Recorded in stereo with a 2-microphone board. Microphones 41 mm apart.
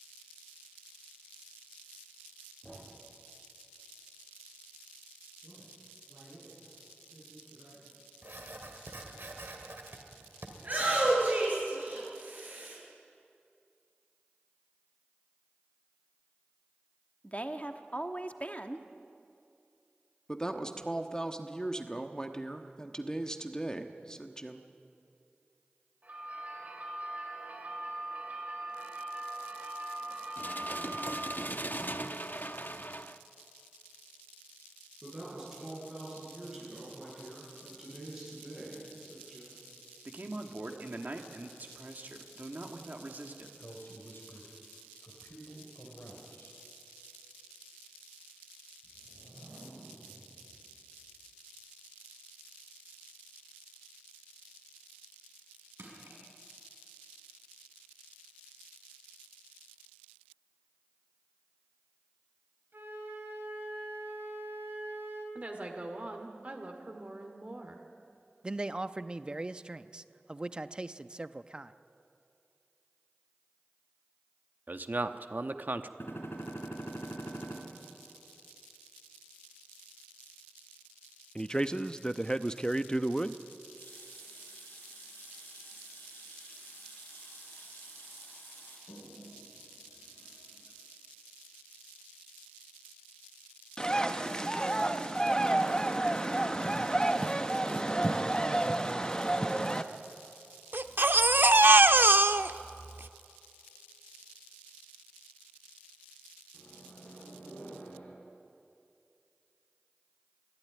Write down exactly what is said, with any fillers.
They have always been. But that was twelve thousand years ago, my dear, and today's today, said Jim. But that was twelve thousand years ago, my dear, and today's today, said Jim. They came on board in the night and surprised her, though not without resistance. Elsie whispered, "The people of Rathus." And as I go on, I love her more and more. Then they offered me various drinks, of which I tasted several kinds. Does not, on the contrary. Any traces that the head was carried to the wood?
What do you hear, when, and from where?
2.6 s a thud: 5° left (ahead or behind), 7.5 m
5.4 s a man speaking: 50° right (ahead or behind), 7.5 m
8.2 s writing: 65° right (ahead or behind), 2 m
10.6 s a shout: 45° right (ahead or behind), 9.5 m
17.2 s a woman speaking: 35° left (ahead or behind), 1.1 m
20.3 s a woman speaking: 15° left (ahead or behind), 1.2 m
26.0 s a bell: 45° right (ahead or behind), 3.5 m
30.4 s dishes clattering: 50° left (ahead or behind), 0.6 m
35.0 s a woman speaking: 15° right (ahead or behind), 10 m
40.0 s a man speaking: 45° right (ahead or behind), 1.8 m
43.6 s a man speaking: 75° left (ahead or behind), 3.5 m
48.8 s a whoosh: 40° right (ahead or behind), 4 m
55.8 s crushing: 80° right, 5.5 m
62.7 s a flute: 70° right (ahead or behind), 3.5 m
65.3 s a woman speaking: 35° right (ahead or behind), 1.7 m
68.4 s a man speaking: 20° right (ahead or behind), 0.5 m
74.7 s a man speaking: 50° right (ahead or behind), 0.8 m
76.0 s a gunshot: 85° left, 4 m
81.3 s a man speaking: 20° left (ahead or behind), 0.5 m
83.8 s a running tap: 55° left (ahead or behind), 9.5 m
88.9 s a toilet flushing: 65° left (ahead or behind), 5 m
93.8 s a bird: 20° left (ahead or behind), 0.7 m
100.7 s a baby crying: 60° right (ahead or behind), 0.6 m
106.5 s a microwave: 50° left (ahead or behind), 6 m